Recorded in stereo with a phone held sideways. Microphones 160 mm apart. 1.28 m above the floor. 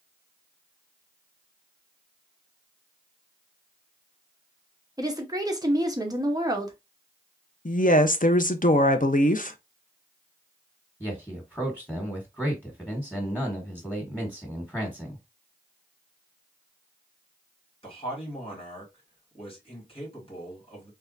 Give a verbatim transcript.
It is the greatest amusement in the world. Yes, there is a door, I believe. Yet he approached them with great diffidence and none of his late mincing and prancing. The haughty monarch was incapable of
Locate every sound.
5.0 s a woman speaking: 20° right (ahead or behind), 1.0 m
7.7 s a woman speaking: 55° left (ahead or behind), 0.6 m
11.0 s a man speaking: 10° left (ahead or behind), 1.2 m
17.8 s a man speaking: 35° left (ahead or behind), 2.5 m